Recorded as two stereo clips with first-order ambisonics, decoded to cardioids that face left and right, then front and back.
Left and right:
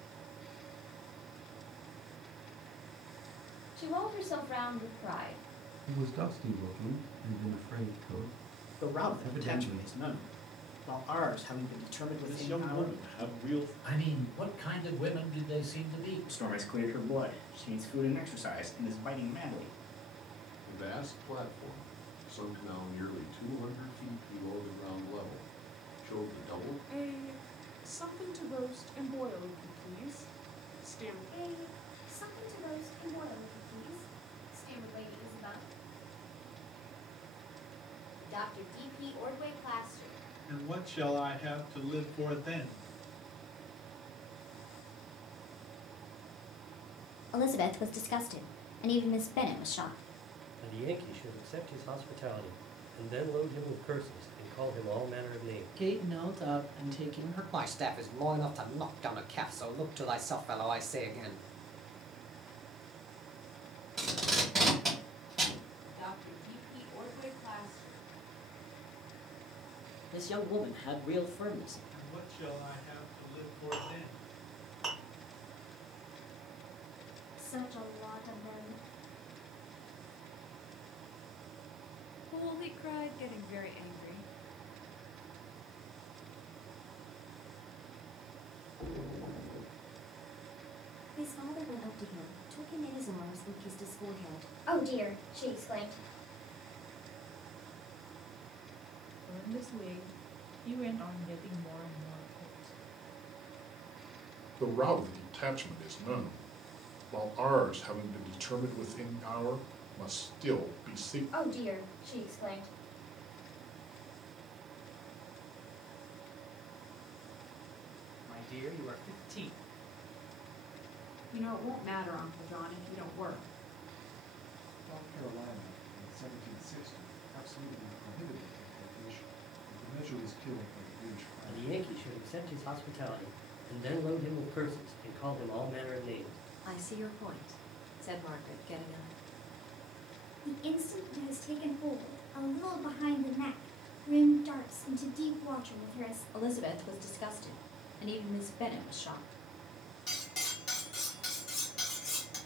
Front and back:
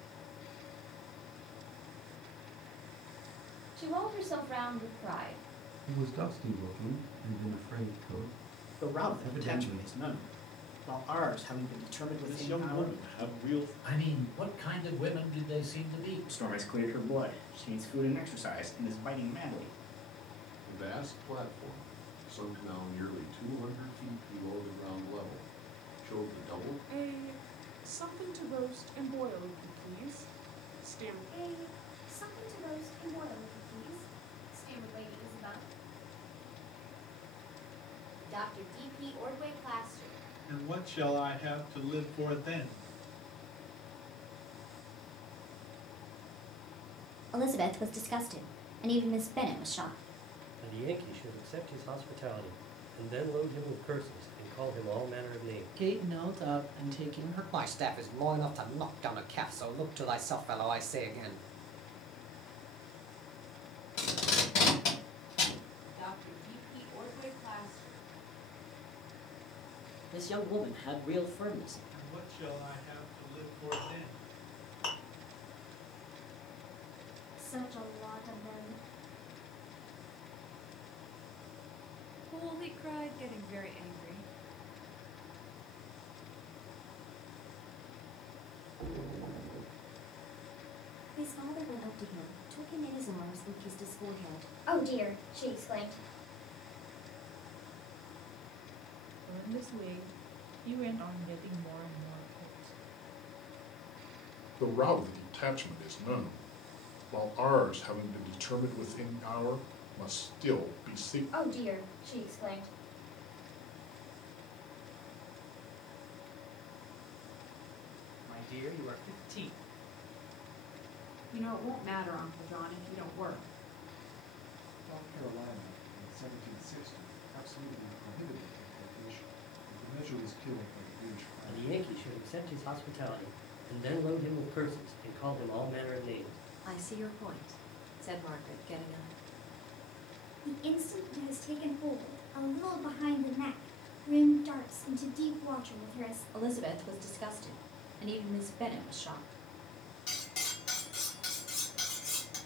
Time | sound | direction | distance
3.8 | a woman speaking | 105° left | 1.3 m
5.9 | a man speaking | 125° right | 0.7 m
8.8 | a man speaking | 50° left | 0.7 m
12.3 | a man speaking | 20° left | 0.8 m
13.8 | a man speaking | 40° left | 1.8 m
16.3 | a man speaking | 40° left | 1.1 m
20.7 | a man speaking | 55° left | 1.2 m
26.9 | a woman speaking | straight behind | 0.5 m
31.3 | a woman speaking | 40° left | 2.0 m
38.2 | a woman speaking | 90° left | 1.2 m
40.5 | a man speaking | 30° left | 1.8 m
47.3 | a woman speaking | 100° left | 0.7 m
50.6 | a man speaking | 130° right | 0.6 m
55.8 | a woman speaking | 160° right | 0.7 m
57.5 | a man speaking | 155° right | 0.6 m
64.0 | tape being pulled | 5° right | 1.6 m
65.8 | a woman speaking | 20° left | 1.8 m
70.1 | a man speaking | 55° left | 0.7 m
71.9 | a man speaking | 35° left | 2.0 m
73.7 | a clink | 5° right | 1.8 m
77.4 | a woman speaking | 75° left | 1.0 m
82.3 | a woman speaking | 85° left | 0.5 m
88.8 | a splash | 160° left | 0.6 m
91.2 | a woman speaking | 5° left | 1.1 m
94.7 | a woman speaking | 35° left | 1.9 m
99.3 | a woman speaking | 165° right | 0.5 m
104.6 | a man speaking | 25° right | 0.8 m
111.3 | a woman speaking | 45° left | 1.8 m
118.2 | a man speaking | 5° right | 0.9 m
121.3 | a woman speaking | 30° left | 1.0 m
124.9 | a man speaking | 25° right | 1.0 m
131.5 | a man speaking | 20° left | 0.8 m
136.7 | a woman speaking | 50° left | 0.8 m
140.4 | a woman speaking | 40° left | 1.1 m
146.3 | a woman speaking | 115° left | 1.0 m
150.1 | cutlery clinking | 35° left | 1.2 m